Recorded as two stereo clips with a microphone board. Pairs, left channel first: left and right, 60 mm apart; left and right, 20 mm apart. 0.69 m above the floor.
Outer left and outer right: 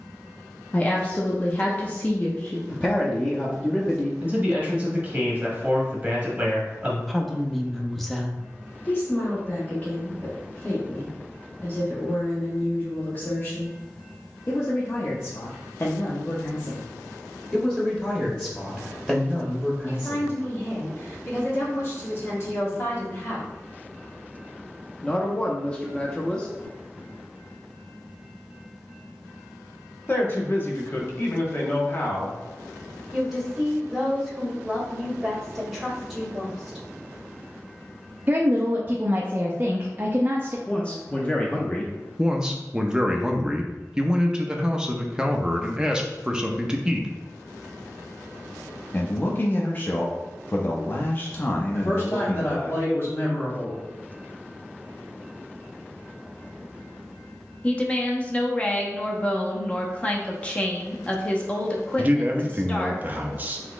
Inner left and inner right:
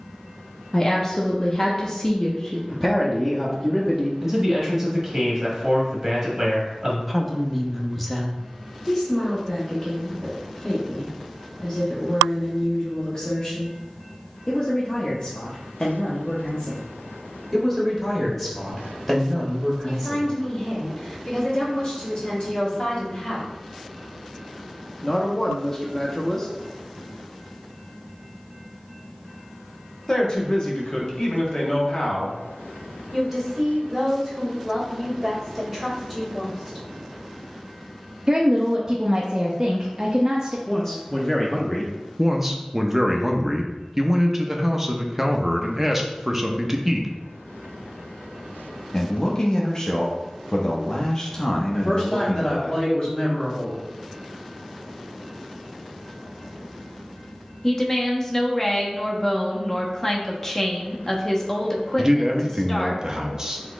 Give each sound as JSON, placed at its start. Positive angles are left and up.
{"t": 0.7, "sound": "a woman speaking", "side_deg": 25, "distance_m": 0.6}
{"t": 2.7, "sound": "a man speaking", "side_deg": 25, "distance_m": 0.7}
{"t": 4.2, "sound": "a man speaking", "side_deg": -20, "distance_m": 1.2}
{"t": 7.1, "sound": "a woman speaking", "side_deg": 5, "distance_m": 0.6}
{"t": 8.9, "sound": "a woman speaking", "side_deg": 35, "distance_m": 1.3}
{"t": 14.5, "sound": "a man speaking", "side_deg": 45, "distance_m": 0.8}
{"t": 17.5, "sound": "a man speaking", "side_deg": 15, "distance_m": 1.1}
{"t": 19.8, "sound": "a woman speaking", "side_deg": 45, "distance_m": 1.7}
{"t": 25.0, "sound": "a man speaking", "side_deg": 15, "distance_m": 0.6}
{"t": 30.1, "sound": "a man speaking", "side_deg": 40, "distance_m": 1.2}
{"t": 33.1, "sound": "a woman speaking", "side_deg": -5, "distance_m": 1.7}
{"t": 38.3, "sound": "a woman speaking", "side_deg": -35, "distance_m": 0.5}
{"t": 40.7, "sound": "a man speaking", "side_deg": 20, "distance_m": 0.7}
{"t": 42.2, "sound": "a man speaking", "side_deg": -10, "distance_m": 0.6}
{"t": 48.9, "sound": "a man speaking", "side_deg": 35, "distance_m": 0.7}
{"t": 51.7, "sound": "a man speaking", "side_deg": 45, "distance_m": 1.9}
{"t": 57.6, "sound": "a woman speaking", "side_deg": 20, "distance_m": 0.8}
{"t": 62.0, "sound": "a man speaking", "side_deg": -30, "distance_m": 0.6}